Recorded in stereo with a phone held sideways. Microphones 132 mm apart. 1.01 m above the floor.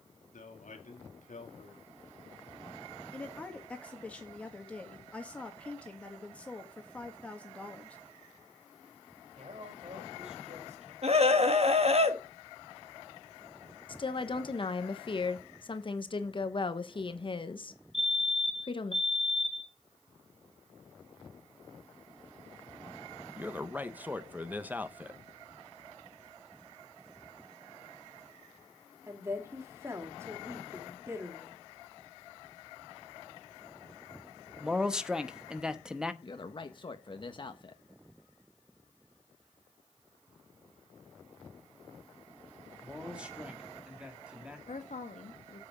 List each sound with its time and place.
0.3 s a man speaking: 75° left (ahead or behind), 2.5 m
3.1 s a woman speaking: 10° left (ahead or behind), 1.6 m
9.4 s a man speaking: 55° right (ahead or behind), 5 m
11.0 s a scream: 50° right (ahead or behind), 1.8 m
13.9 s a woman speaking: 40° left (ahead or behind), 1.1 m
17.9 s a fire alarm: 50° right (ahead or behind), 5.5 m
23.4 s a man speaking: 15° right (ahead or behind), 1.0 m
29.1 s a woman speaking: 20° right (ahead or behind), 3 m
34.6 s a man speaking: 5° right (ahead or behind), 1.0 m
36.2 s a man speaking: 35° left (ahead or behind), 0.9 m
42.8 s a man speaking: 10° right (ahead or behind), 2 m
44.7 s a woman speaking: 70° left (ahead or behind), 1.9 m